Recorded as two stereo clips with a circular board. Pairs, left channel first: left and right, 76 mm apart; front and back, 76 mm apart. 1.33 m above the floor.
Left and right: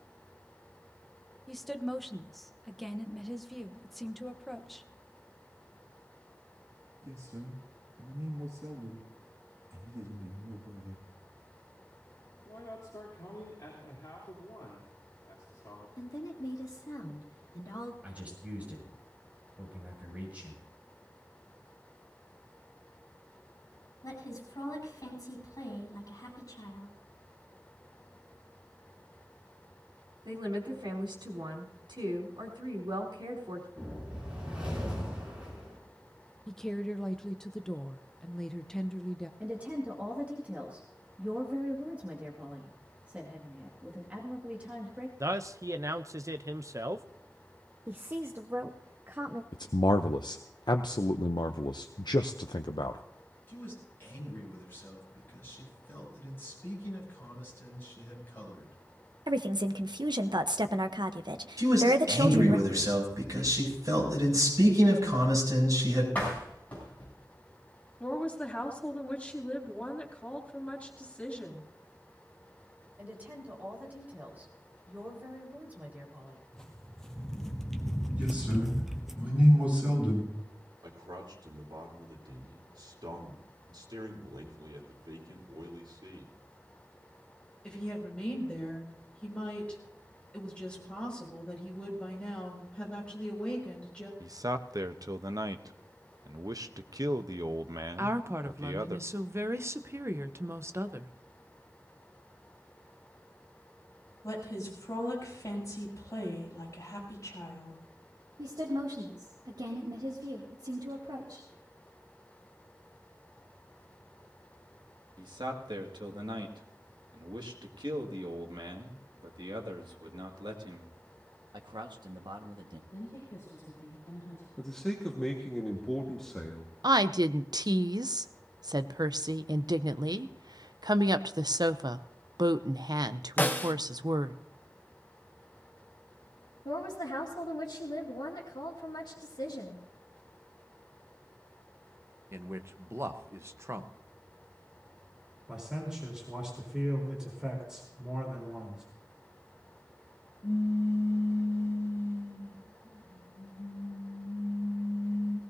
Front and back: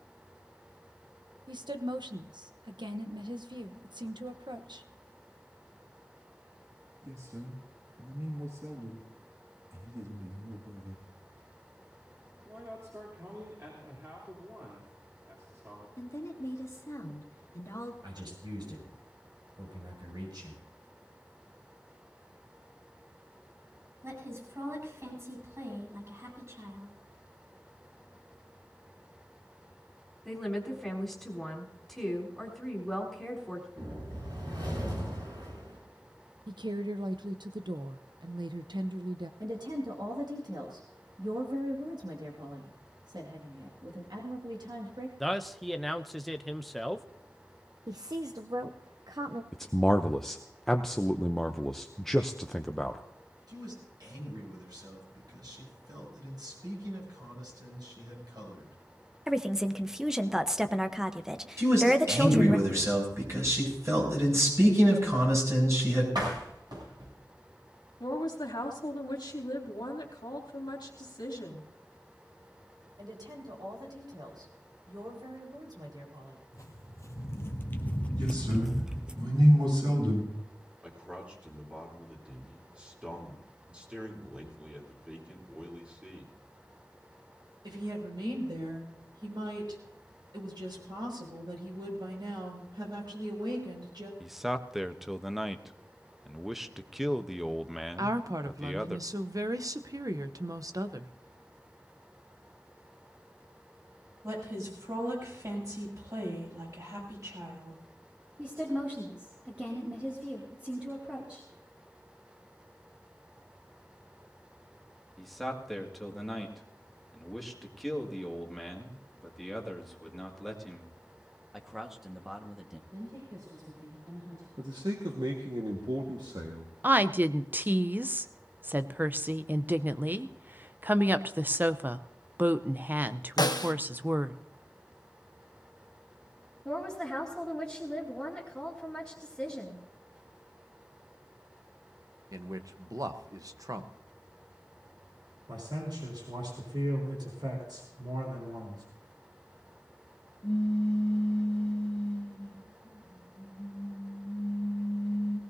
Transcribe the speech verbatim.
We stood motionless. Again it met his view. It seemed to approach. Yes, sir. My name was Selwood, and he didn't mean no brother. Why not start counting at a half of one? Asked the scholar. And then it made a sound, and all... I just used it, hoping I could reach you. Let his frolic fancy play like a happy child. They limit their families to one, two, or three well cared for. He carried her lightly to the door and laid her tenderly down. And attend to all the details. Your very words, my dear Pauline, said Henriette, with an admirably timed break. Thus he announces it himself. He seized the rope, caught me. It's marvelous, absolutely marvelous, just to think about. He was angry with herself because she felt that in speaking of Coniston, she had colored. Everything's in confusion, thought Stepan Arkadyevitch. She was angry children with herself because she felt that in speaking of Coniston, she had... Nor was the household in which she lived one that called for much decision. And attend to all the details. Your very words, my dear Pauline. Yes, sir. My name was Selden. I crouched in the bottom of the dinghy, stunned, staring blankly at the vacant, oily sea. If he had remained there, he might, it was just possible that he would by now have actually awakened just... He sat there till the night and wished to kill the old man. Our part of London other. is so very superior to most other. Let his frolic fancy play like a happy child. He stood motionless. Again it met his view. It seemed to approach. He sat there till the night and wished to kill the old man, but the others would not let him. I crouched in the bottom of the dinghy. For the sake of making an important sale. I didn't tease, said Percy indignantly, coming up to the sofa, boat in hand, to enforce his word. Nor was the household in which she lived one that called for much decision. In which bluff is trump. Licentious was to feel its effects more than once.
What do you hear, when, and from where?
1.5 s a woman speaking: straight behind, 1.0 m
7.0 s a man speaking: 135° right, 2 m
12.4 s a man speaking: 130° left, 3.5 m
16.0 s a woman speaking: 50° left, 1.9 m
18.0 s a man speaking: 160° right, 6.5 m
24.0 s a woman speaking: 130° left, 8.5 m
30.2 s a woman speaking: 90° right, 4 m
33.8 s a whoosh: 165° right, 5 m
36.5 s a woman speaking: 175° left, 0.6 m
39.4 s a woman speaking: 160° right, 2 m
45.2 s a man speaking: 90° right, 0.5 m
47.9 s a woman speaking: 150° right, 0.7 m
49.5 s a man speaking: 85° left, 0.6 m
53.5 s a man speaking: 150° left, 7.5 m
59.3 s a woman speaking: 95° right, 0.9 m
61.6 s a man speaking: 130° right, 7.5 m
66.2 s a door slam: 160° left, 8 m
68.0 s a woman speaking: 20° left, 3 m
73.0 s a woman speaking: 160° right, 4.5 m
76.5 s footsteps: 10° left, 2.0 m; by 79.2 s 165° right, 1.3 m
78.2 s a man speaking: 160° right, 9.5 m
80.8 s a man speaking: 105° right, 3.5 m
87.6 s a woman speaking: 165° left, 5.5 m
94.2 s a man speaking: 95° right, 0.8 m
98.0 s a woman speaking: 140° right, 0.8 m
104.2 s a woman speaking: 140° left, 8 m
108.4 s a woman speaking: 105° right, 2.5 m
115.2 s a man speaking: 90° right, 2 m
121.5 s a man speaking: 95° right, 1.5 m
122.9 s a woman speaking: 145° left, 5.5 m
124.6 s a man speaking: 175° left, 1.5 m
126.8 s a woman speaking: 115° right, 0.6 m
133.4 s a snare drum: 25° left, 0.9 m
136.7 s a woman speaking: 90° left, 2 m
142.3 s a man speaking: 140° right, 0.9 m
145.5 s a man speaking: 170° right, 3.5 m
150.4 s a pop: 65° left, 0.9 m